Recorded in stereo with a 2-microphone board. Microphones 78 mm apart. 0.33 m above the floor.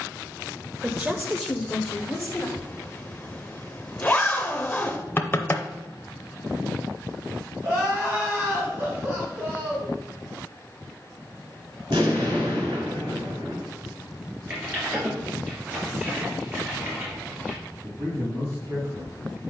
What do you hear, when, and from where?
0.8 s a woman speaking: 25° right (ahead or behind), 0.9 m; by 2.5 s 30° left (ahead or behind), 1.1 m
2.6 s a zipper: 20° left (ahead or behind), 0.7 m
5.2 s knocking: 30° left (ahead or behind), 0.8 m
7.6 s crying: 30° right (ahead or behind), 3 m
11.9 s an explosion: 75° right (ahead or behind), 3 m
14.5 s typing on a keyboard: 25° right (ahead or behind), 3.5 m
17.8 s a man speaking: 50° right (ahead or behind), 3 m